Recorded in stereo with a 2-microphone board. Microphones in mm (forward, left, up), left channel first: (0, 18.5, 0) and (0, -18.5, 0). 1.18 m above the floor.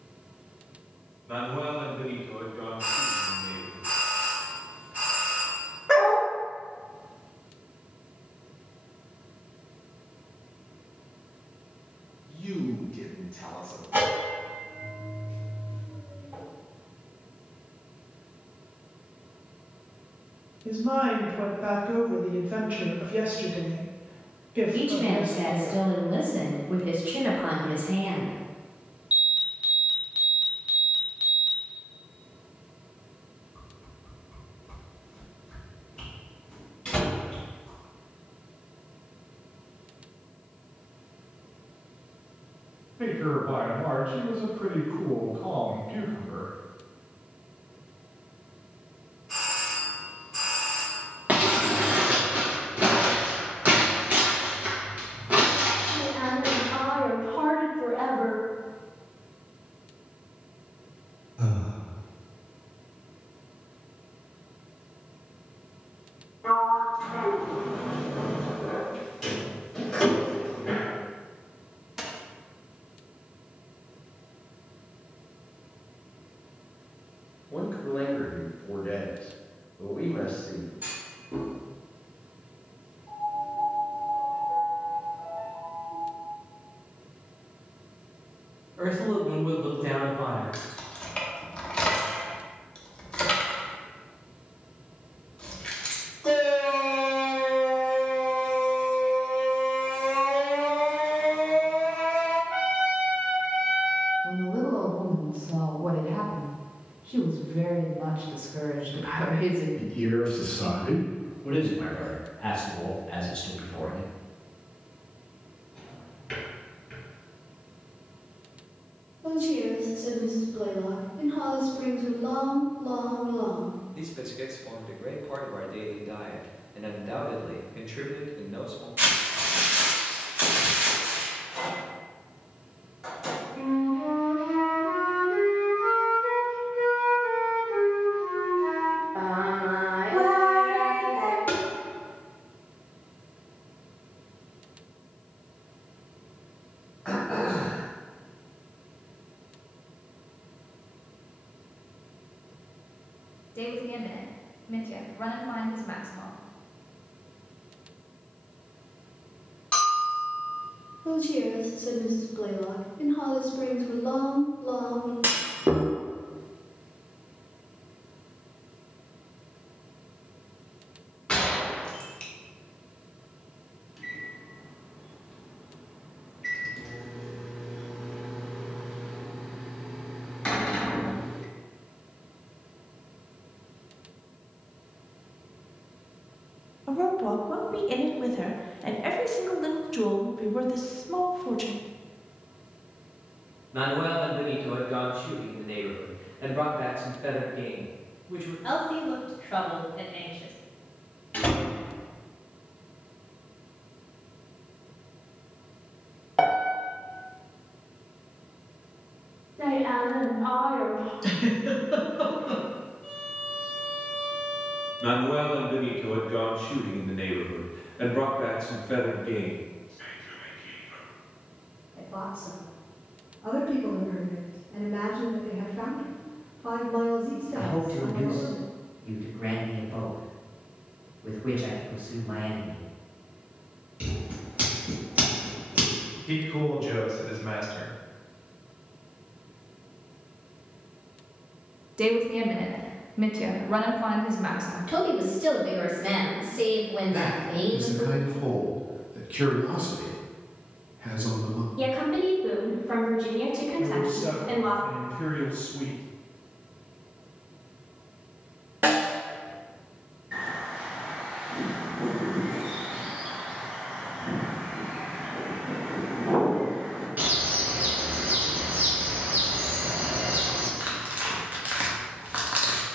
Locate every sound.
1.3 s a man speaking: 50° right (ahead or behind), 1.7 m; by 3.8 s 25° left (ahead or behind), 1.2 m
2.8 s a doorbell: 45° right (ahead or behind), 1.8 m
5.9 s a dog barking: 10° right (ahead or behind), 1.5 m
12.3 s a man speaking: 30° left (ahead or behind), 0.6 m
13.9 s a bell: 60° right (ahead or behind), 1.3 m
20.6 s a woman speaking: 40° right (ahead or behind), 1.1 m
24.7 s a woman speaking: 50° right (ahead or behind), 0.8 m
29.1 s an alarm: 30° right (ahead or behind), 0.7 m
33.5 s a whoosh: 25° left (ahead or behind), 1.7 m
36.9 s a door slam: 25° left (ahead or behind), 1.5 m
43.0 s a man speaking: 30° right (ahead or behind), 1.4 m
49.3 s a doorbell: centre (ahead or behind), 1.9 m
51.3 s crumpling: 45° right (ahead or behind), 1.2 m
55.9 s a woman speaking: 30° right (ahead or behind), 1.9 m
61.4 s breathing: 35° right (ahead or behind), 1.0 m
66.4 s a sliding door: 10° left (ahead or behind), 1.1 m
72.0 s a dropped coin: 10° right (ahead or behind), 0.5 m
77.5 s a man speaking: 40° left (ahead or behind), 0.9 m
80.8 s a clunk: 55° right (ahead or behind), 1.6 m
83.1 s a piano: 30° left (ahead or behind), 1.4 m
88.8 s a man speaking: 65° right (ahead or behind), 1.4 m
90.5 s keys jangling: 25° left (ahead or behind), 0.6 m
96.2 s a shout: 30° left (ahead or behind), 1.0 m
102.5 s a trumpet: 10° right (ahead or behind), 1.8 m
104.2 s a woman speaking: 40° right (ahead or behind), 0.9 m
109.8 s a man speaking: 20° left (ahead or behind), 0.9 m
111.4 s a man speaking: 25° left (ahead or behind), 1.3 m
115.8 s a drawer: 10° left (ahead or behind), 1.8 m
119.2 s a woman speaking: 50° right (ahead or behind), 1.8 m
124.0 s a man speaking: 15° right (ahead or behind), 0.8 m
129.0 s crumpling: 60° right (ahead or behind), 1.4 m
131.3 s a microwave: 10° right (ahead or behind), 1.3 m
133.6 s a flute: 35° right (ahead or behind), 1.0 m
139.2 s singing: 70° right (ahead or behind), 0.5 m
141.5 s tapping: 50° left (ahead or behind), 0.6 m
147.1 s throat clearing: 15° left (ahead or behind), 1.5 m
153.6 s a woman speaking: 75° left (ahead or behind), 0.7 m
159.7 s a bell: 30° left (ahead or behind), 0.7 m
161.1 s a woman speaking: 50° left (ahead or behind), 0.6 m
165.2 s a clunk: 55° right (ahead or behind), 0.6 m
171.3 s a gunshot: 25° left (ahead or behind), 0.6 m
174.0 s a microwave: centre (ahead or behind), 0.6 m
180.4 s a cupboard door: 25° left (ahead or behind), 1.2 m
186.9 s a woman speaking: centre (ahead or behind), 0.6 m
193.7 s a man speaking: 70° right (ahead or behind), 1.0 m
198.6 s a woman speaking: 25° left (ahead or behind), 0.6 m
201.3 s a door slam: 50° left (ahead or behind), 0.9 m
206.4 s a piano: 5° right (ahead or behind), 0.6 m
209.6 s a woman speaking: 65° right (ahead or behind), 1.6 m
211.2 s a giggle: 5° left (ahead or behind), 0.9 m
213.0 s a violin: 30° left (ahead or behind), 1.4 m
215.0 s a man speaking: 25° left (ahead or behind), 1.8 m
219.9 s whispering: 25° left (ahead or behind), 1.5 m
221.9 s a woman speaking: 40° right (ahead or behind), 1.6 m
227.5 s a man speaking: 55° right (ahead or behind), 1.6 m
234.0 s scissors: 45° right (ahead or behind), 1.4 m
236.3 s a man speaking: 15° right (ahead or behind), 1.4 m
242.0 s a woman speaking: 25° right (ahead or behind), 0.6 m
244.9 s a woman speaking: 35° right (ahead or behind), 1.6 m
247.1 s a man speaking: 40° right (ahead or behind), 1.0 m
251.8 s a woman speaking: 20° right (ahead or behind), 1.6 m
253.8 s a man speaking: 35° left (ahead or behind), 1.0 m
258.8 s a snare drum: 70° right (ahead or behind), 0.9 m
260.3 s a bird: 25° right (ahead or behind), 1.8 m
267.2 s a bird: 55° right (ahead or behind), 0.5 m
270.8 s tearing paper: 50° right (ahead or behind), 0.7 m